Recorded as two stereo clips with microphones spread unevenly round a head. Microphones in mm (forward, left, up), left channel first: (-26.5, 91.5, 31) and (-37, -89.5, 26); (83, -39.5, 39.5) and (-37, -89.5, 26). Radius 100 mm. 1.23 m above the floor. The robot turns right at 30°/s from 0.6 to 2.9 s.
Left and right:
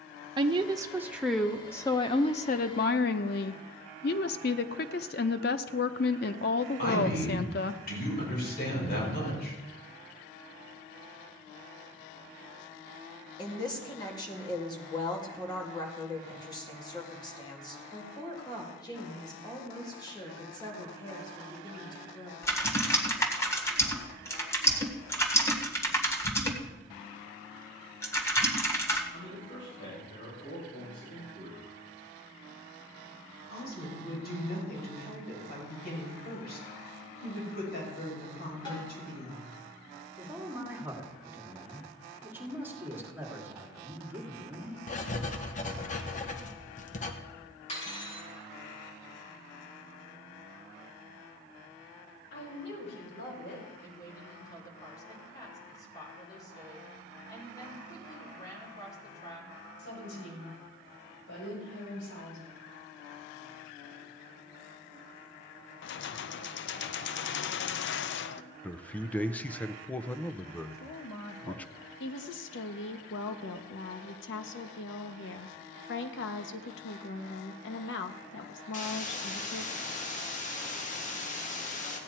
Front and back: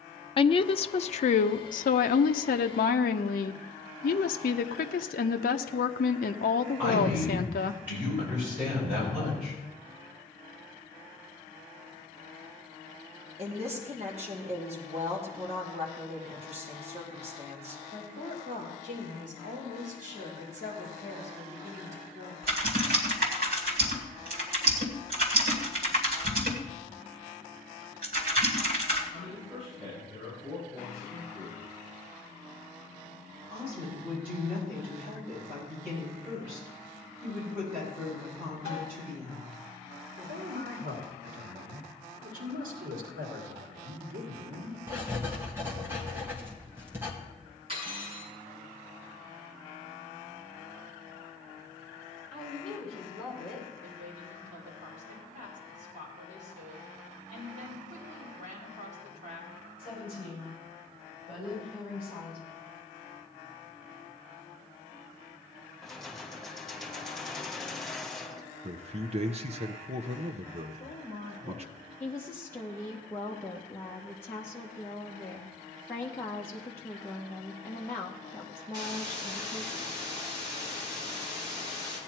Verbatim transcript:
I knew this was true, so I only said admiringly, "You must be the quickest and the best workman in all the I world, mean, Santa." do you understand that much? And this connection is well to put on record an interesting circumstance. By four o'clock, Jane was almost sure that several hairs were beginning to fray. Under the first head, there are four points of improvement. Osmond would do nothing to help it by beginning first. He would put that burden upon her to the end. With all my heart, gentlemen, but you must be as clever as I am to give me an answer. I knew he'd love it. They waited until the cars had passed the spot where they stood and then quickly ran across the track. seventeen. Berlin Heringsheide. For a few days he set a course on With Oldenburg, all my which heart. He was a sturdy, well-built lad with tousled yellow hair, frank eyes with a twinkle in them, and a mouth that was large and approachable.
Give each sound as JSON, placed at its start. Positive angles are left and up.
{"t": 0.4, "sound": "a woman speaking", "azimuth_deg": -25, "distance_m": 0.5}
{"t": 6.8, "sound": "a man speaking", "azimuth_deg": 125, "distance_m": 5.5}
{"t": 13.4, "sound": "a woman speaking", "azimuth_deg": 155, "distance_m": 2.5}
{"t": 17.9, "sound": "a woman speaking", "azimuth_deg": 155, "distance_m": 4.5}
{"t": 22.4, "sound": "typing on a keyboard", "azimuth_deg": 160, "distance_m": 1.6}
{"t": 29.1, "sound": "a man speaking", "azimuth_deg": 110, "distance_m": 6.5}
{"t": 33.5, "sound": "a woman speaking", "azimuth_deg": 120, "distance_m": 6.5}
{"t": 38.6, "sound": "a snare drum", "azimuth_deg": 150, "distance_m": 6.0}
{"t": 40.2, "sound": "a man speaking", "azimuth_deg": -170, "distance_m": 2.5}
{"t": 44.9, "sound": "writing", "azimuth_deg": 130, "distance_m": 1.3}
{"t": 47.7, "sound": "cutlery clinking", "azimuth_deg": 140, "distance_m": 6.5}
{"t": 52.3, "sound": "a woman speaking", "azimuth_deg": 110, "distance_m": 4.5}
{"t": 53.8, "sound": "a woman speaking", "azimuth_deg": 155, "distance_m": 4.0}
{"t": 59.8, "sound": "a woman speaking", "azimuth_deg": 105, "distance_m": 7.0}
{"t": 65.8, "sound": "keys jangling", "azimuth_deg": 110, "distance_m": 0.5}
{"t": 68.6, "sound": "a man speaking", "azimuth_deg": 170, "distance_m": 0.7}
{"t": 70.7, "sound": "a man speaking", "azimuth_deg": 75, "distance_m": 1.4}
{"t": 72.0, "sound": "a woman speaking", "azimuth_deg": 100, "distance_m": 1.1}
{"t": 78.7, "sound": "a hiss", "azimuth_deg": 135, "distance_m": 1.6}